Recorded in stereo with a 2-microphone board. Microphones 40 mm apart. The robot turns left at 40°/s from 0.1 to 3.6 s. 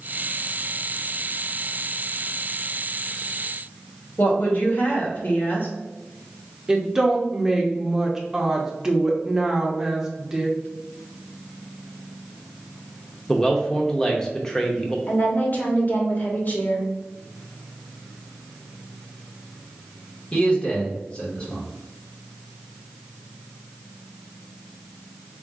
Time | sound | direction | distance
4.2 | a woman speaking | 50° left (ahead or behind) | 1.3 m
6.7 | a woman speaking | 15° right (ahead or behind) | 0.8 m
13.3 | a man speaking | 15° left (ahead or behind) | 0.7 m
15.1 | a woman speaking | 45° left (ahead or behind) | 1.1 m
20.3 | a man speaking | 25° left (ahead or behind) | 1.3 m